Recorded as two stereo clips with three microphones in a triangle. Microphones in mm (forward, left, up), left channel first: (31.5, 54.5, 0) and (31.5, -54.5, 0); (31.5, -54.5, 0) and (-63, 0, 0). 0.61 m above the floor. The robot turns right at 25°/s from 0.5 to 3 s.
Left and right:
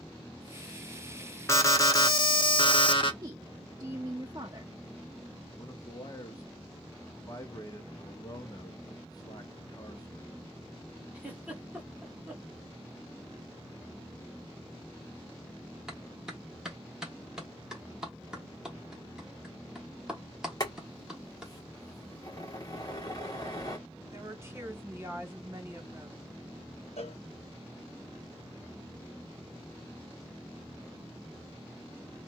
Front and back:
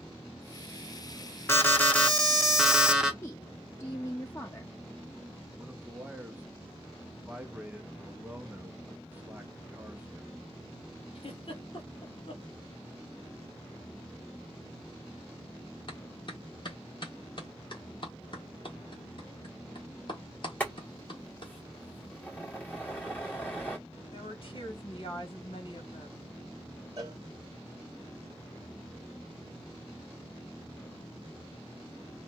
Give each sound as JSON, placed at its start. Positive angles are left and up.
{"t": 1.5, "sound": "an alarm", "azimuth_deg": 30, "distance_m": 0.8}
{"t": 3.2, "sound": "a woman speaking", "azimuth_deg": -80, "distance_m": 0.6}
{"t": 5.6, "sound": "a man speaking", "azimuth_deg": 85, "distance_m": 0.7}
{"t": 11.2, "sound": "a giggle", "azimuth_deg": -15, "distance_m": 1.1}
{"t": 15.9, "sound": "a clap", "azimuth_deg": -5, "distance_m": 1.3}
{"t": 20.6, "sound": "boiling", "azimuth_deg": 40, "distance_m": 1.2}
{"t": 24.1, "sound": "a woman speaking", "azimuth_deg": -30, "distance_m": 1.3}
{"t": 27.0, "sound": "a cowbell", "azimuth_deg": 100, "distance_m": 1.0}